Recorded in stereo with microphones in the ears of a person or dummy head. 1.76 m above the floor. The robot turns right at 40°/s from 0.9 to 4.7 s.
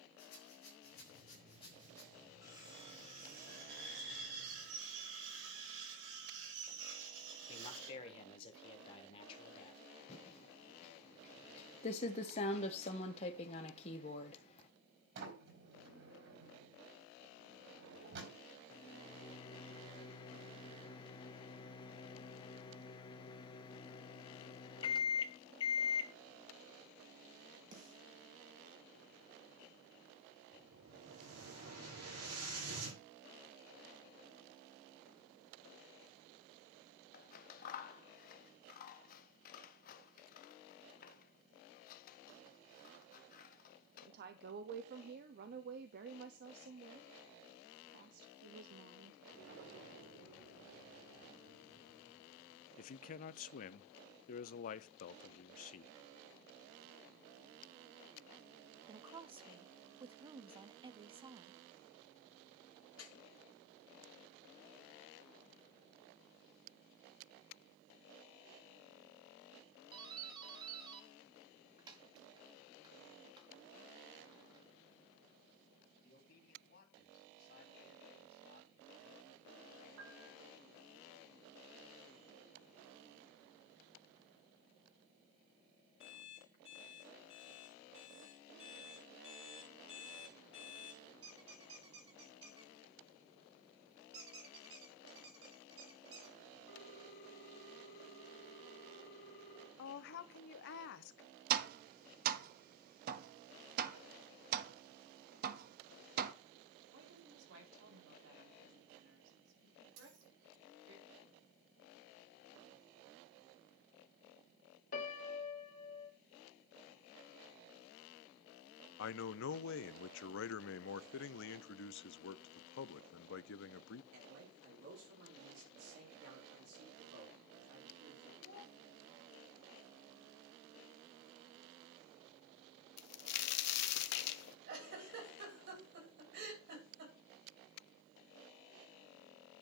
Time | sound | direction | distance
0.2 | a rattle | 60° left (ahead or behind) | 4 m
2.4 | cutlery clinking | 170° right | 3.5 m
7.5 | a man speaking | 30° left (ahead or behind) | 1.9 m
10.1 | typing on a keyboard | 35° left (ahead or behind) | 1.2 m
15.2 | a sliding door | 65° right (ahead or behind) | 4.5 m
18.7 | a microwave | 30° left (ahead or behind) | 0.6 m
27.7 | a snare drum | 35° right (ahead or behind) | 2 m
30.5 | an explosion | 90° right | 6.5 m
37.1 | scissors | 45° left (ahead or behind) | 0.8 m
44.0 | a woman speaking | 60° right (ahead or behind) | 0.9 m
49.2 | an explosion | 85° right | 5.5 m
52.8 | a man speaking | 50° left (ahead or behind) | 0.5 m
58.9 | a woman speaking | 20° right (ahead or behind) | 0.7 m
62.9 | dripping | 90° left | 2.5 m
69.9 | a doorbell | 30° right (ahead or behind) | 1.5 m
76.0 | a man speaking | 55° left (ahead or behind) | 3.5 m
80.0 | a piano | 65° right (ahead or behind) | 7 m
86.0 | an alarm clock | 40° left (ahead or behind) | 2 m
91.2 | a squeak | 35° right (ahead or behind) | 1.8 m
96.7 | a ringtone | 55° left (ahead or behind) | 1.8 m
99.8 | a woman speaking | 65° left (ahead or behind) | 0.8 m
101.5 | tapping | 55° right (ahead or behind) | 0.8 m
106.9 | a woman speaking | 75° right (ahead or behind) | 4 m
110.0 | a dropped coin | 65° right (ahead or behind) | 6.5 m
114.9 | a piano | 40° left (ahead or behind) | 2 m
119.0 | a man speaking | 75° left (ahead or behind) | 0.6 m
124.1 | a man speaking | 85° right | 5.5 m
128.4 | a child speaking | 55° left (ahead or behind) | 3 m
133.0 | a crack | 60° left (ahead or behind) | 1.1 m
134.7 | a giggle | 55° right (ahead or behind) | 4.5 m